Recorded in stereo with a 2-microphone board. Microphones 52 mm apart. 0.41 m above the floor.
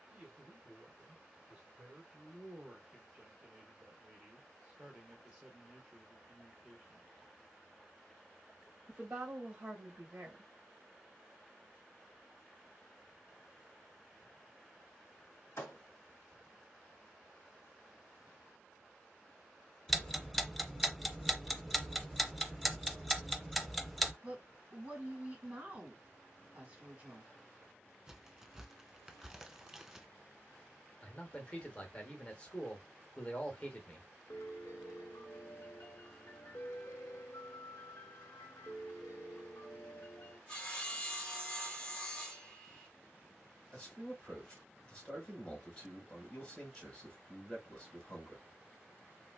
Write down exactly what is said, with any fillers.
Vehicle four. Prepare for war, ejaculated that lady, starting at the sudden nature of the communication. But the battle will hardly be there. But what do you eat now? asked Rojo. I've not been treated like that even at school, where they all hated me. As school approached, the starving multitude on Ile Saint Joseph grew reckless with hunger.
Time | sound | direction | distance
0.1 | a man speaking | 25° right (ahead or behind) | 1.5 m
2.1 | a man speaking | 20° right (ahead or behind) | 0.9 m
8.9 | a woman speaking | 25° right (ahead or behind) | 1.8 m
15.6 | a thud | 60° left (ahead or behind) | 1.1 m
19.9 | ticking | centre (ahead or behind) | 0.5 m
24.2 | a woman speaking | 30° right (ahead or behind) | 2 m
28.1 | a crack | 10° right (ahead or behind) | 0.5 m
31.0 | a man speaking | 25° left (ahead or behind) | 0.9 m
34.3 | a piano | 60° left (ahead or behind) | 0.6 m
40.5 | sawing | 25° left (ahead or behind) | 1.4 m
43.7 | a man speaking | 20° left (ahead or behind) | 1.8 m